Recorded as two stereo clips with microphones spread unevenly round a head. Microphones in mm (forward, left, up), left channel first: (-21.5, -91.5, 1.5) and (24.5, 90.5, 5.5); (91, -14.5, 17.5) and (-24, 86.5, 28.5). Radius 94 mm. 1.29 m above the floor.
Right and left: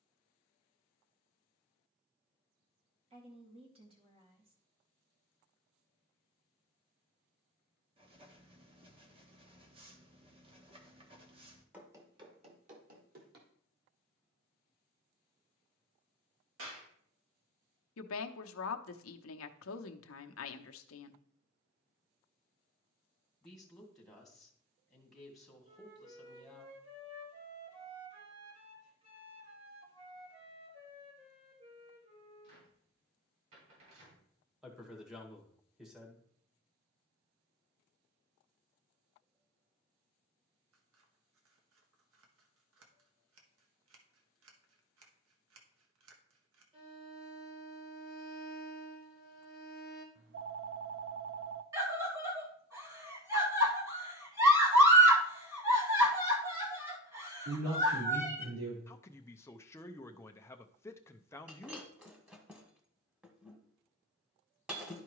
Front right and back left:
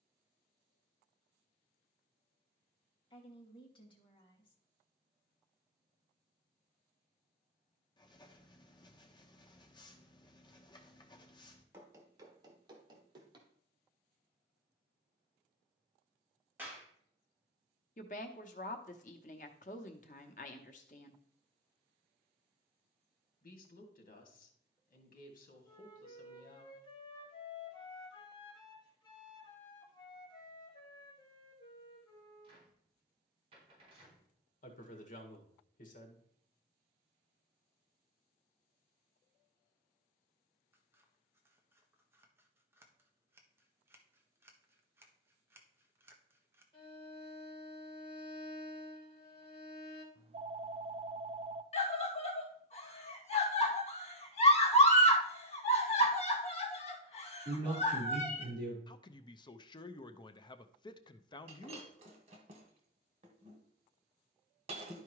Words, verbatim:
Agony leaped into her eyes. Your bank was robbed this evening at closing time, I understand. Beast looked at us and gave so hopeless a meow. I prefer the jungle, he said. You love to weep in their... How can you be so sure you are going to have a fit, confound you?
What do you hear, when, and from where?
3.1 s a woman speaking: 15° left, 2 m
8.0 s writing: 20° left, 1.2 m
11.7 s running footsteps: 140° left, 1.3 m; by 13.5 s 90° left, 2.5 m
16.6 s a clap: 60° left, 3.5 m
18.0 s a woman speaking: 95° right, 0.7 m
23.4 s a woman speaking: 15° right, 2 m
25.6 s a flute: 20° left, 2.5 m
32.4 s a cupboard door: 90° left, 4.5 m
34.6 s a man speaking: 10° right, 1.9 m
40.7 s scissors: 65° left, 1.3 m
46.7 s a violin: 15° left, 3.5 m
50.1 s a phone ringing: 95° left, 0.5 m
51.7 s a scream: straight ahead, 2.5 m
57.5 s a man speaking: 85° left, 3.5 m
58.9 s a man speaking: 40° right, 0.5 m
61.5 s breaking glass: 155° left, 1.2 m